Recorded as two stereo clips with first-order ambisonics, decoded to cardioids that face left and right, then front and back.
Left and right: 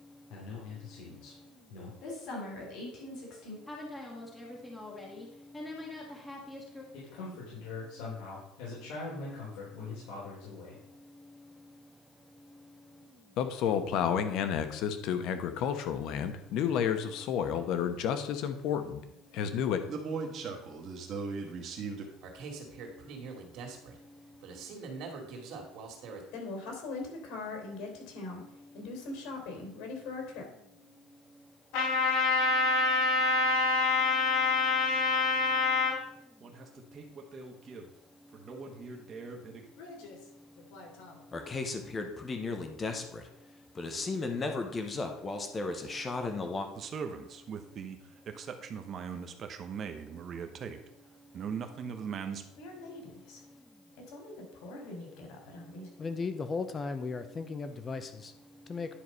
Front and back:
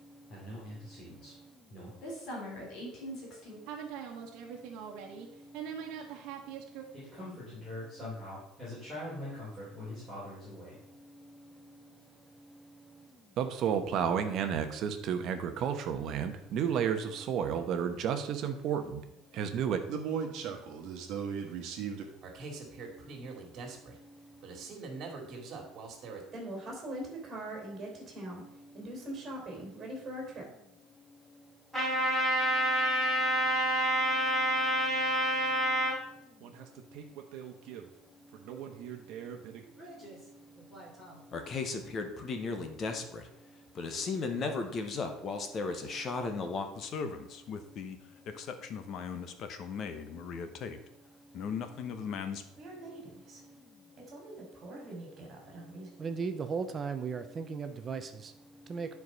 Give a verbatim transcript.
Uh, no antecedents. No. This summer of eighteen sixteen. Haven't I almost everything already? And am I not the happiest girl? It comforted her somehow, as a child may comfort when his father is away. Subsoil plowing annexes to agricultural land new layers of soil that are just as important as new. The boy chuckled as though he had received a... Our case appeared pretty nearly desperate, but a seaman never gives up whilst there is... Then we'll hustle into the car and get to town and do some shopping, ready for our trip. One has to take what they'll give, for no one here dare bid a... Bridges, replied Tom. Our case appeared pretty nearly desperate, but a seaman never gives up whilst there is a shot in the lock. The servants, with the exception of my own especial maid, Maria Tate, know nothing of the man's... We are ladies. It's only the poor who need get up at unreasonable... But indeed, the whole time we are thinking of devices to make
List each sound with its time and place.
0.3 s a man speaking: 55° left, 2.5 m
2.0 s a woman speaking: 45° left, 4 m
3.7 s a woman speaking: 175° left, 1.3 m
6.9 s a man speaking: 95° left, 3.5 m
13.4 s a man speaking: 130° left, 0.9 m
19.9 s a man speaking: 145° right, 1.3 m
22.2 s a man speaking: 125° right, 2 m
26.3 s a woman speaking: 115° left, 3 m
31.7 s a trumpet: 85° left, 5.5 m
36.4 s a man speaking: 150° right, 1.0 m
39.8 s a man speaking: 80° left, 3.5 m
41.3 s a man speaking: 30° left, 0.9 m
46.8 s a man speaking: 40° right, 0.8 m
52.6 s a woman speaking: 115° left, 3 m
56.0 s a man speaking: 140° left, 0.6 m